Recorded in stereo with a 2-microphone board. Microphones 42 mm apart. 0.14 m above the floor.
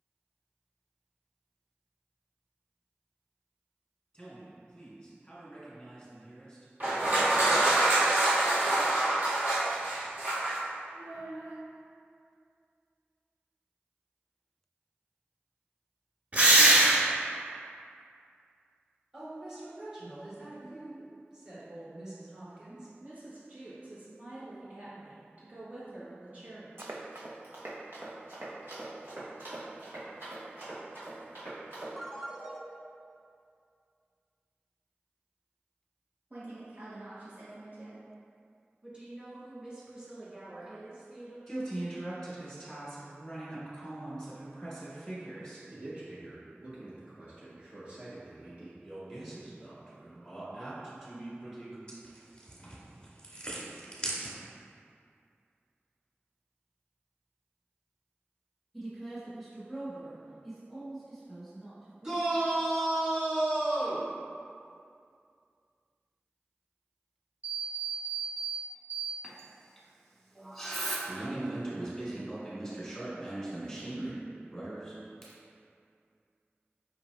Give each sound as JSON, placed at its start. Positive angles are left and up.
{"t": 4.1, "sound": "a man speaking", "side_deg": 25, "distance_m": 1.2}
{"t": 6.8, "sound": "crushing", "side_deg": -45, "distance_m": 1.4}
{"t": 10.9, "sound": "a child speaking", "side_deg": -65, "distance_m": 1.6}
{"t": 16.3, "sound": "a drill", "side_deg": -40, "distance_m": 1.0}
{"t": 19.1, "sound": "a woman speaking", "side_deg": -10, "distance_m": 1.9}
{"t": 23.0, "sound": "a woman speaking", "side_deg": -40, "distance_m": 2.0}
{"t": 26.8, "sound": "running footsteps", "side_deg": -70, "distance_m": 0.6}
{"t": 32.0, "sound": "a ringtone", "side_deg": -10, "distance_m": 0.5}
{"t": 36.3, "sound": "a woman speaking", "side_deg": -45, "distance_m": 1.6}
{"t": 38.8, "sound": "a woman speaking", "side_deg": -20, "distance_m": 1.2}
{"t": 41.5, "sound": "a woman speaking", "side_deg": 10, "distance_m": 1.4}
{"t": 45.7, "sound": "a man speaking", "side_deg": -30, "distance_m": 1.8}
{"t": 48.8, "sound": "a man speaking", "side_deg": -5, "distance_m": 1.9}
{"t": 51.9, "sound": "tearing paper", "side_deg": 25, "distance_m": 0.8}
{"t": 58.7, "sound": "a woman speaking", "side_deg": 0, "distance_m": 1.8}
{"t": 62.0, "sound": "a shout", "side_deg": -15, "distance_m": 1.3}
{"t": 67.4, "sound": "an alarm clock", "side_deg": -40, "distance_m": 1.0}
{"t": 69.2, "sound": "a running tap", "side_deg": 5, "distance_m": 0.8}
{"t": 71.1, "sound": "a man speaking", "side_deg": 15, "distance_m": 1.2}
{"t": 75.2, "sound": "a crack", "side_deg": 5, "distance_m": 1.6}